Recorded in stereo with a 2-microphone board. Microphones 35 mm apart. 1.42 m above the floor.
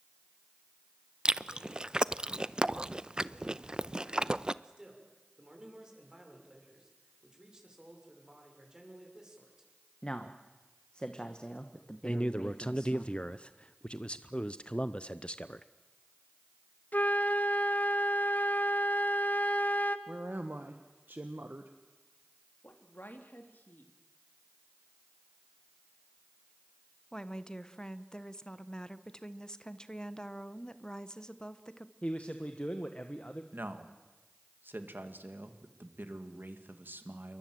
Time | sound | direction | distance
1.2 | chewing | 25° right (ahead or behind) | 0.5 m
4.6 | a man speaking | 20° right (ahead or behind) | 6 m
10.0 | a man speaking | 30° left (ahead or behind) | 1.2 m
12.0 | a man speaking | 30° left (ahead or behind) | 0.7 m
16.9 | a flute | 55° left (ahead or behind) | 1.1 m
20.1 | a woman speaking | 80° right | 1.3 m
22.6 | a woman speaking | 70° left (ahead or behind) | 2.5 m
27.1 | a woman speaking | 20° left (ahead or behind) | 1.1 m
32.0 | a man speaking | 35° left (ahead or behind) | 1.2 m
33.5 | a man speaking | 85° right | 1.9 m